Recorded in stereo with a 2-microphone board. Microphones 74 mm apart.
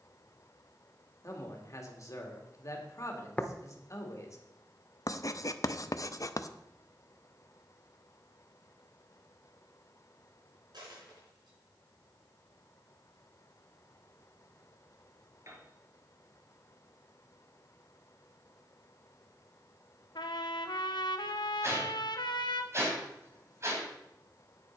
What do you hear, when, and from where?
1.2 s a man speaking: 45° left (ahead or behind), 2.0 m
3.4 s tapping: 20° left (ahead or behind), 0.8 m
5.1 s writing: 50° left (ahead or behind), 0.5 m
10.7 s a dropped coin: 75° right (ahead or behind), 4.5 m
15.5 s a piano: 40° right (ahead or behind), 2.5 m
20.1 s a trumpet: 80° left, 0.8 m
21.6 s a whoosh: 40° right (ahead or behind), 3 m